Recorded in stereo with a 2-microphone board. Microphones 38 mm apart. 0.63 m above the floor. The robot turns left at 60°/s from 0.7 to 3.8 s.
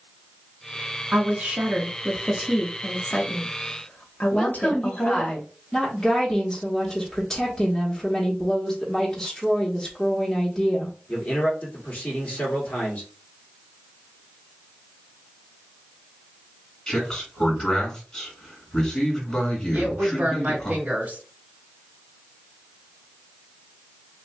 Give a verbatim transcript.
I was shattered with fatigue and excitement. I wanted a hold, not guiding so much as protecting them from any blows that might destroy this growing idea. You've interrupted the proceedings several times. Checks or drafts received by you. It would burn my fingers.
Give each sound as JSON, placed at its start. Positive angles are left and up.
{"t": 1.1, "sound": "a woman speaking", "azimuth_deg": -105, "distance_m": 0.8}
{"t": 4.3, "sound": "a woman speaking", "side_deg": 30, "distance_m": 3.0}
{"t": 5.7, "sound": "a woman speaking", "side_deg": 10, "distance_m": 1.2}
{"t": 11.1, "sound": "a man speaking", "side_deg": 40, "distance_m": 2.0}
{"t": 16.9, "sound": "a man speaking", "side_deg": 25, "distance_m": 2.5}
{"t": 19.7, "sound": "a woman speaking", "side_deg": -45, "distance_m": 2.5}